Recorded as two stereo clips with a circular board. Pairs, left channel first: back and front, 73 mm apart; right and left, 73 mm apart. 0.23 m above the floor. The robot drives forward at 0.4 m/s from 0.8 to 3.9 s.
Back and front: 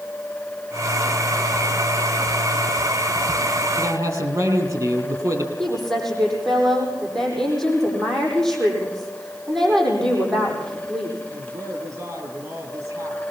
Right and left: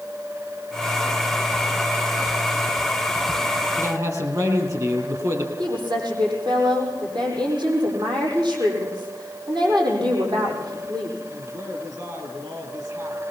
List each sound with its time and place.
3.8 s a man speaking: 50° left, 6.5 m
5.6 s a woman speaking: 95° left, 8 m
11.3 s a woman speaking: 50° left, 5.5 m